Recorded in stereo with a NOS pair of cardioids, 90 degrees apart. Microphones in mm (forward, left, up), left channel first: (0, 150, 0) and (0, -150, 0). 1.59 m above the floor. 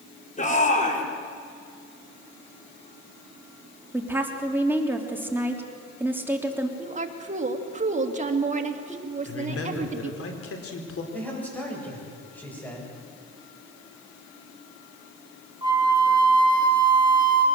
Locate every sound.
0.4 s a shout: 25° left, 5 m
3.9 s a woman speaking: 5° right, 3.5 m
6.8 s a woman speaking: 25° right, 2.5 m
9.2 s a man speaking: 50° left, 4.5 m
11.1 s a man speaking: 5° left, 8.5 m
15.6 s a flute: 15° right, 3 m